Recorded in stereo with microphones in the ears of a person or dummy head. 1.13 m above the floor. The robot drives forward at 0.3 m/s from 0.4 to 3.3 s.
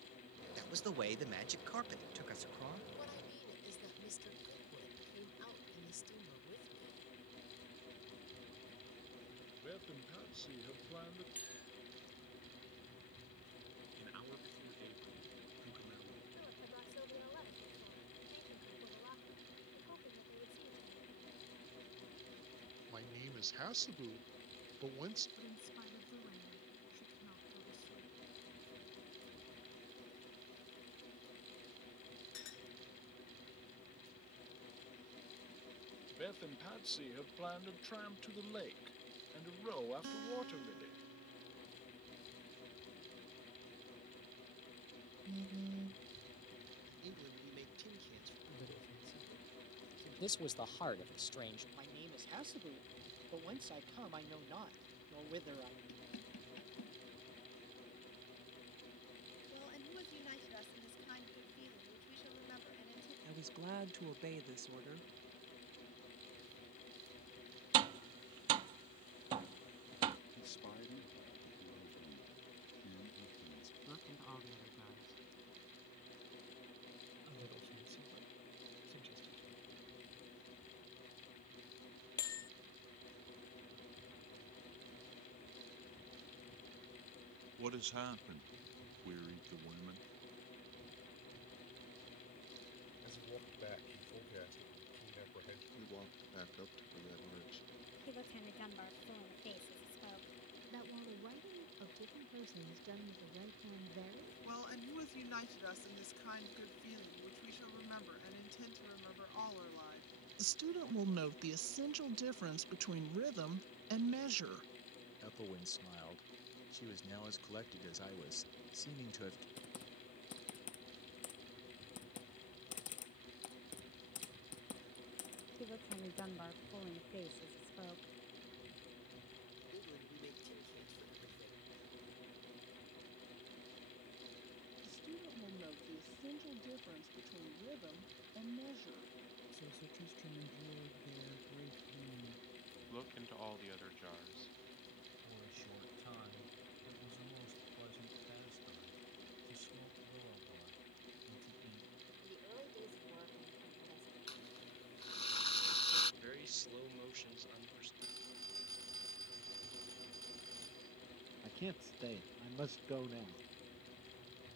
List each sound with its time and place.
0.6 s a man speaking: 60° right (ahead or behind); by 2.8 s 50° right (ahead or behind)
2.9 s a woman speaking: 65° left (ahead or behind)
9.6 s a man speaking: 5° left (ahead or behind)
11.3 s a bell: 10° right (ahead or behind)
14.0 s a man speaking: 75° right (ahead or behind)
16.3 s a woman speaking: 75° left (ahead or behind)
22.9 s a man speaking: 20° right (ahead or behind)
25.4 s a woman speaking: 60° left (ahead or behind)
32.3 s a clink: 70° left (ahead or behind)
36.1 s a man speaking: centre (ahead or behind)
40.0 s a guitar: 75° right (ahead or behind)
45.2 s a phone buzzing: 20° right (ahead or behind)
46.9 s a man speaking: 65° right (ahead or behind)
48.5 s a man speaking: 60° left (ahead or behind)
50.2 s a man speaking: 20° left (ahead or behind)
51.7 s a man speaking: 25° right (ahead or behind)
55.9 s knocking: 85° left
59.5 s a woman speaking: 35° left (ahead or behind)
63.2 s a woman speaking: 45° right (ahead or behind)
67.7 s tapping: 20° right (ahead or behind)
70.3 s a man speaking: 55° left (ahead or behind)
73.9 s a man speaking: 5° left (ahead or behind)
77.3 s a man speaking: 30° right (ahead or behind)
82.2 s a bell: 15° left (ahead or behind)
87.6 s a man speaking: 60° right (ahead or behind)
93.0 s a man speaking: 45° left (ahead or behind)
95.8 s a man speaking: 25° left (ahead or behind)
98.1 s a woman speaking: 35° left (ahead or behind)
100.7 s a woman speaking: 70° right (ahead or behind)
104.5 s a woman speaking: 75° left (ahead or behind)
110.4 s a woman speaking: 85° right
115.2 s a man speaking: 15° left (ahead or behind)
119.6 s typing on a keyboard: 35° left (ahead or behind)
125.6 s a woman speaking: 10° left (ahead or behind)
129.6 s a man speaking: 65° left (ahead or behind)
134.8 s a woman speaking: 20° right (ahead or behind)
139.5 s a woman speaking: 50° left (ahead or behind)
142.9 s a man speaking: 10° left (ahead or behind)
145.2 s a man speaking: 60° right (ahead or behind)
152.2 s a woman speaking: 25° right (ahead or behind)
154.3 s crumpling: 35° left (ahead or behind)
156.2 s a man speaking: 50° right (ahead or behind)
158.0 s a phone ringing: 15° right (ahead or behind)
161.4 s a man speaking: 15° right (ahead or behind)